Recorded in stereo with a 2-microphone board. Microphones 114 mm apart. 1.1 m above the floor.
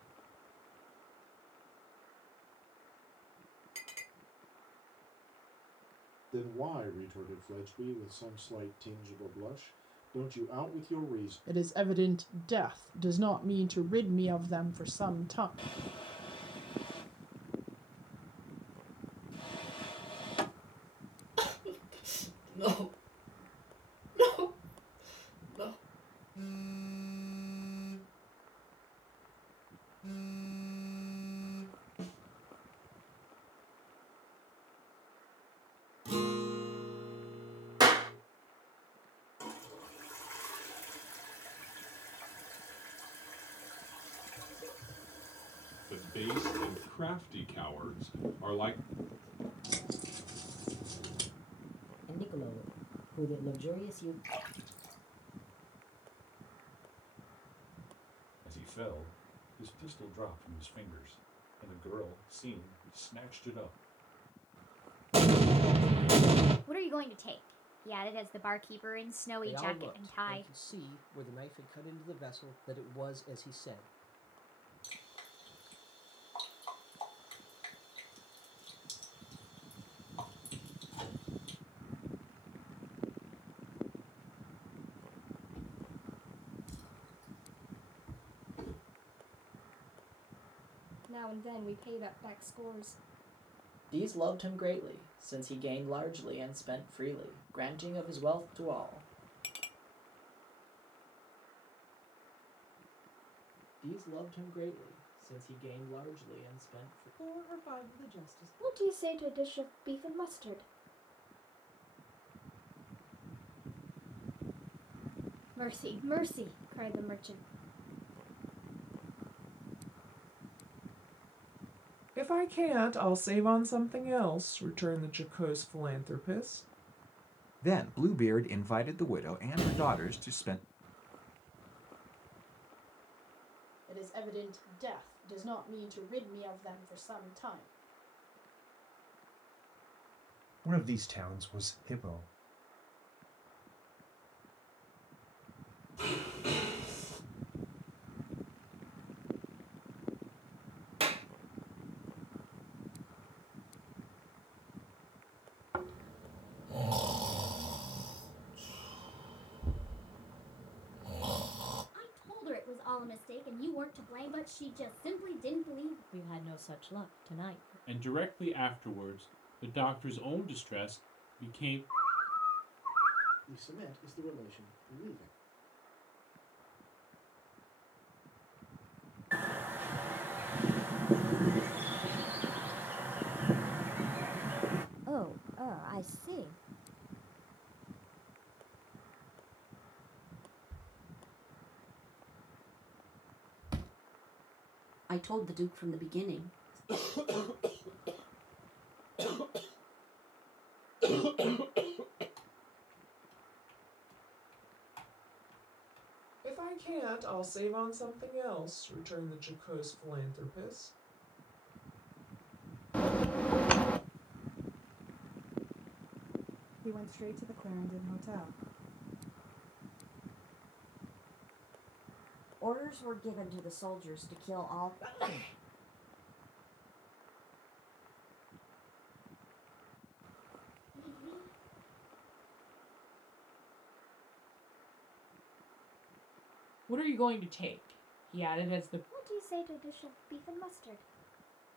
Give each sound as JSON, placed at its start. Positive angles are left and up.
{"t": 3.8, "sound": "a clink", "side_deg": 70, "distance_m": 2.0}
{"t": 6.3, "sound": "a man speaking", "side_deg": -50, "distance_m": 2.5}
{"t": 11.5, "sound": "a woman speaking", "side_deg": -40, "distance_m": 0.5}
{"t": 15.6, "sound": "a drawer", "side_deg": 50, "distance_m": 0.8}
{"t": 21.4, "sound": "crying", "side_deg": -75, "distance_m": 2.5}
{"t": 26.3, "sound": "a phone buzzing", "side_deg": 75, "distance_m": 3.5}
{"t": 32.0, "sound": "a snare drum", "side_deg": 75, "distance_m": 1.6}
{"t": 36.0, "sound": "a guitar", "side_deg": -65, "distance_m": 1.2}
{"t": 37.8, "sound": "a clap", "side_deg": -35, "distance_m": 1.5}
{"t": 39.4, "sound": "a toilet flushing", "side_deg": 25, "distance_m": 1.4}
{"t": 45.9, "sound": "a man speaking", "side_deg": 70, "distance_m": 2.5}
{"t": 47.8, "sound": "running footsteps", "side_deg": -10, "distance_m": 1.1}
{"t": 49.6, "sound": "a bird", "side_deg": -40, "distance_m": 2.5}
{"t": 52.1, "sound": "a man speaking", "side_deg": 80, "distance_m": 1.5}
{"t": 54.2, "sound": "a splash", "side_deg": 35, "distance_m": 1.5}
{"t": 58.5, "sound": "a man speaking", "side_deg": 70, "distance_m": 2.5}
{"t": 65.1, "sound": "an explosion", "side_deg": -60, "distance_m": 0.8}
{"t": 66.7, "sound": "a woman speaking", "side_deg": 20, "distance_m": 0.8}
{"t": 69.5, "sound": "a man speaking", "side_deg": 40, "distance_m": 0.8}
{"t": 74.8, "sound": "dripping", "side_deg": 60, "distance_m": 3.0}
{"t": 80.9, "sound": "a microwave", "side_deg": 65, "distance_m": 3.5}
{"t": 85.5, "sound": "a drawer", "side_deg": 80, "distance_m": 3.5}
{"t": 91.1, "sound": "a woman speaking", "side_deg": -50, "distance_m": 1.0}
{"t": 93.9, "sound": "a man speaking", "side_deg": -45, "distance_m": 2.0}
{"t": 99.4, "sound": "a clink", "side_deg": 60, "distance_m": 0.6}
{"t": 103.8, "sound": "a man speaking", "side_deg": 85, "distance_m": 2.5}
{"t": 107.2, "sound": "a woman speaking", "side_deg": 75, "distance_m": 2.0}
{"t": 108.6, "sound": "a woman speaking", "side_deg": -40, "distance_m": 2.0}
{"t": 115.6, "sound": "a woman speaking", "side_deg": -45, "distance_m": 0.7}
{"t": 122.2, "sound": "a woman speaking", "side_deg": -20, "distance_m": 0.9}
{"t": 127.6, "sound": "a man speaking", "side_deg": 20, "distance_m": 0.6}
{"t": 129.6, "sound": "an explosion", "side_deg": 55, "distance_m": 3.5}
{"t": 133.9, "sound": "a woman speaking", "side_deg": -40, "distance_m": 2.5}
{"t": 140.7, "sound": "a man speaking", "side_deg": -35, "distance_m": 0.9}
{"t": 146.0, "sound": "throat clearing", "side_deg": 85, "distance_m": 3.5}
{"t": 151.0, "sound": "a clap", "side_deg": -60, "distance_m": 0.7}
{"t": 155.7, "sound": "snoring", "side_deg": -50, "distance_m": 1.0}
{"t": 161.9, "sound": "a woman speaking", "side_deg": 80, "distance_m": 1.7}
{"t": 166.1, "sound": "a woman speaking", "side_deg": 55, "distance_m": 0.9}
{"t": 167.9, "sound": "a man speaking", "side_deg": 65, "distance_m": 1.2}
{"t": 171.9, "sound": "a bird", "side_deg": 30, "distance_m": 0.9}
{"t": 173.5, "sound": "a man speaking", "side_deg": 80, "distance_m": 3.0}
{"t": 179.3, "sound": "a bird", "side_deg": -20, "distance_m": 0.9}
{"t": 185.1, "sound": "a woman speaking", "side_deg": -35, "distance_m": 0.5}
{"t": 190.7, "sound": "a thud", "side_deg": -40, "distance_m": 0.7}
{"t": 195.1, "sound": "a woman speaking", "side_deg": -30, "distance_m": 1.6}
{"t": 196.9, "sound": "a cough", "side_deg": 50, "distance_m": 1.2}
{"t": 202.4, "sound": "typing on a keyboard", "side_deg": 65, "distance_m": 3.0}
{"t": 206.4, "sound": "a woman speaking", "side_deg": -45, "distance_m": 3.0}
{"t": 212.9, "sound": "a bell", "side_deg": 15, "distance_m": 0.6}
{"t": 216.8, "sound": "a woman speaking", "side_deg": -35, "distance_m": 0.7}
{"t": 222.6, "sound": "a woman speaking", "side_deg": 50, "distance_m": 1.0}
{"t": 225.0, "sound": "a sneeze", "side_deg": 45, "distance_m": 0.6}
{"t": 230.9, "sound": "a child speaking", "side_deg": 80, "distance_m": 3.0}
{"t": 236.9, "sound": "a woman speaking", "side_deg": 55, "distance_m": 1.3}
{"t": 239.1, "sound": "a woman speaking", "side_deg": 20, "distance_m": 1.0}